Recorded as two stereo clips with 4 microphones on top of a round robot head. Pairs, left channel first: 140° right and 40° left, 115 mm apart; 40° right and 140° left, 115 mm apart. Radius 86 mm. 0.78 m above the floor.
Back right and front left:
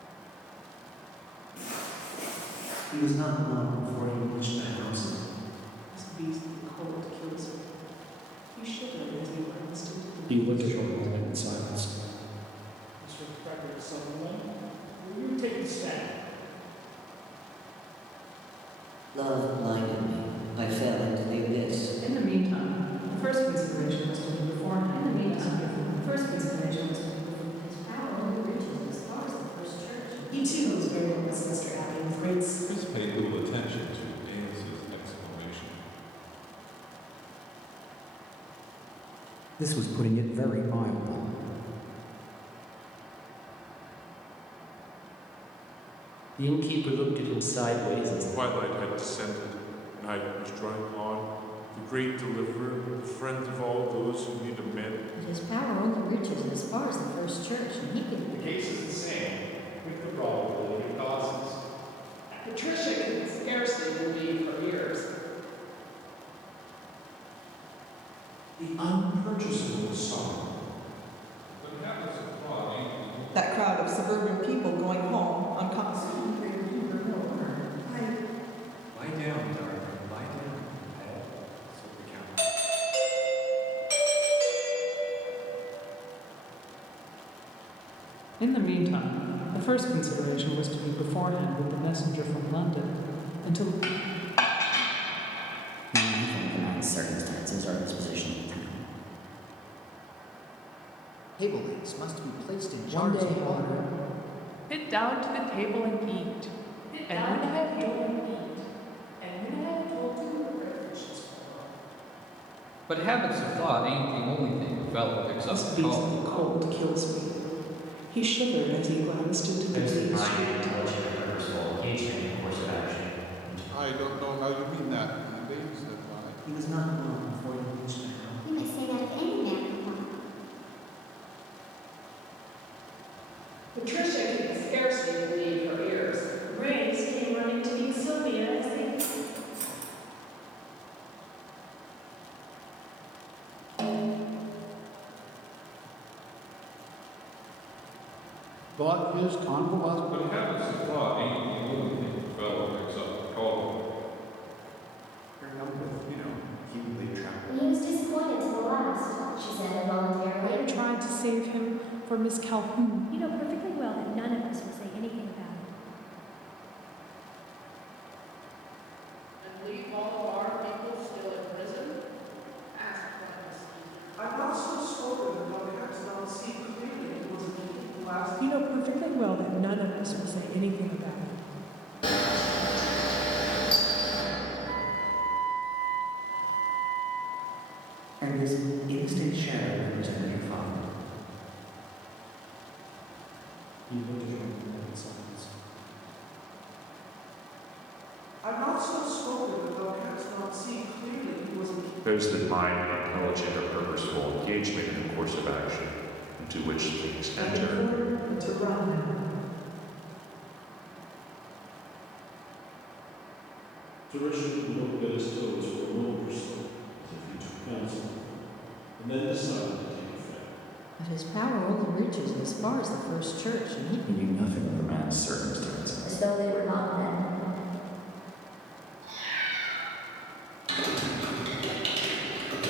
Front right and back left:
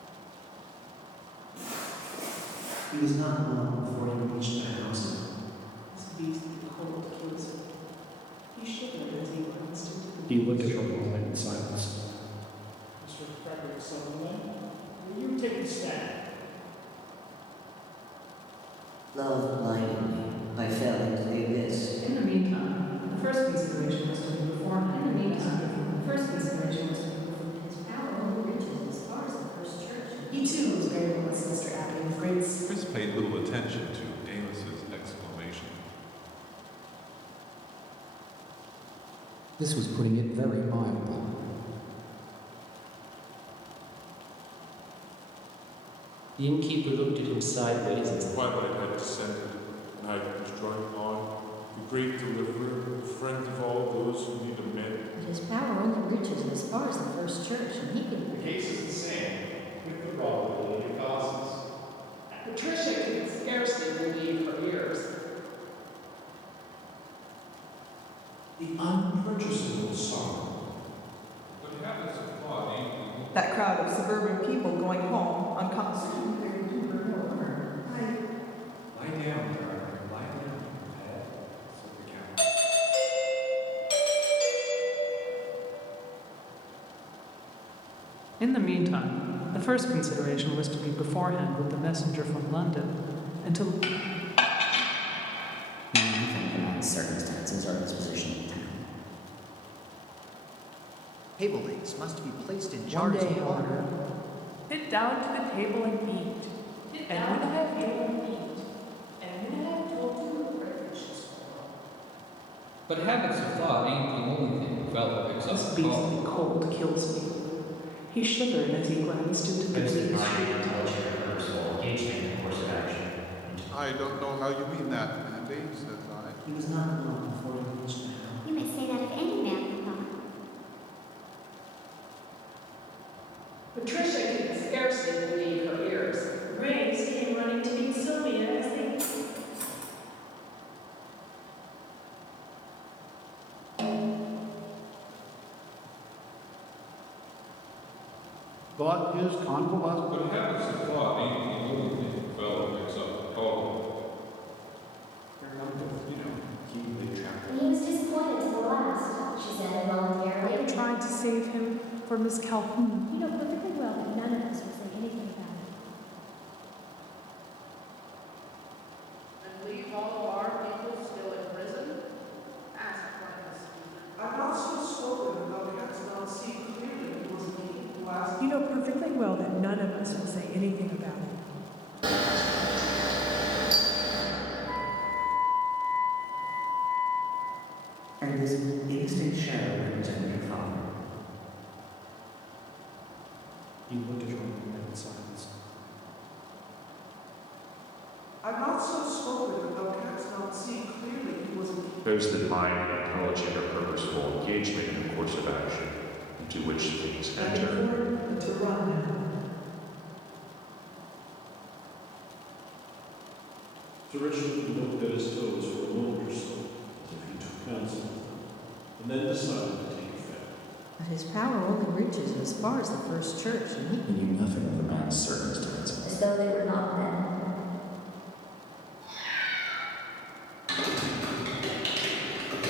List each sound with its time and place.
1.6 s footsteps: 140° right, 1.1 m; by 2.8 s 175° left, 1.0 m
2.9 s a man speaking: 145° left, 1.6 m
5.9 s a woman speaking: 55° right, 1.6 m
10.3 s a man speaking: 65° left, 0.8 m
13.0 s a man speaking: 15° right, 0.8 m
19.1 s a man speaking: 75° left, 1.1 m
22.0 s a woman speaking: 130° left, 2 m
24.9 s a woman speaking: 100° left, 1.9 m
27.5 s a woman speaking: 165° left, 1.8 m
30.3 s a woman speaking: 140° right, 1.5 m
32.7 s a man speaking: 135° right, 0.9 m
39.6 s a man speaking: 160° left, 0.6 m
46.4 s a woman speaking: 155° left, 0.8 m
48.4 s a man speaking: 55° right, 0.8 m
55.2 s a woman speaking: straight behind, 0.8 m
58.3 s a man speaking: 140° left, 1.4 m
62.5 s a woman speaking: 175° right, 1.3 m
68.6 s a woman speaking: 55° right, 2 m
71.6 s a man speaking: 90° right, 1.6 m
73.3 s a woman speaking: 35° left, 0.7 m
75.9 s a man speaking: 75° right, 1.2 m
78.9 s a man speaking: 55° right, 1.3 m
82.4 s a doorbell: 25° right, 2 m
88.4 s a woman speaking: 130° right, 0.7 m
93.8 s dishes clattering: 75° right, 0.6 m
95.9 s a man speaking: 10° right, 0.6 m
101.4 s a man speaking: 140° right, 0.5 m
102.9 s a woman speaking: 140° right, 0.6 m
104.7 s a woman speaking: 75° right, 0.6 m
106.9 s a woman speaking: 70° right, 1.8 m
110.2 s a woman speaking: 160° left, 1.8 m
112.9 s a man speaking: 125° left, 0.8 m
115.5 s a woman speaking: 35° left, 0.9 m
119.7 s a man speaking: 155° left, 2 m
123.7 s a man speaking: 50° left, 0.6 m
126.5 s a man speaking: 105° left, 1.3 m
128.4 s a woman speaking: 110° right, 0.8 m
133.8 s a woman speaking: 65° left, 1.2 m
136.5 s a woman speaking: 45° right, 2 m
139.0 s cutlery clinking: 55° left, 0.9 m
143.8 s a snare drum: 100° left, 0.5 m
148.8 s a man speaking: 65° left, 0.6 m
150.1 s a man speaking: 65° right, 1.2 m
155.4 s a man speaking: 25° right, 1.1 m
157.5 s a woman speaking: 165° left, 1.8 m
160.4 s a woman speaking: 15° left, 0.6 m
163.1 s a woman speaking: 55° right, 0.5 m
169.4 s a woman speaking: 70° left, 1.1 m
174.2 s a woman speaking: 140° left, 2 m
178.4 s a woman speaking: 75° left, 0.6 m
182.0 s a camera shutter: straight behind, 1.1 m
184.7 s a flute: 65° left, 0.7 m
188.2 s a man speaking: 80° left, 1.2 m
193.9 s a man speaking: 130° right, 1.1 m
198.4 s a woman speaking: 25° left, 1.0 m
202.1 s a man speaking: 95° left, 1.0 m
207.4 s a woman speaking: 170° left, 1.5 m
214.1 s a man speaking: 130° right, 1.1 m
221.0 s a woman speaking: 100° right, 0.6 m
224.1 s a man speaking: 70° right, 0.9 m
226.0 s a woman speaking: 80° right, 1.9 m
229.0 s a cat meowing: 65° left, 1.3 m
230.7 s typing on a keyboard: 75° left, 1.5 m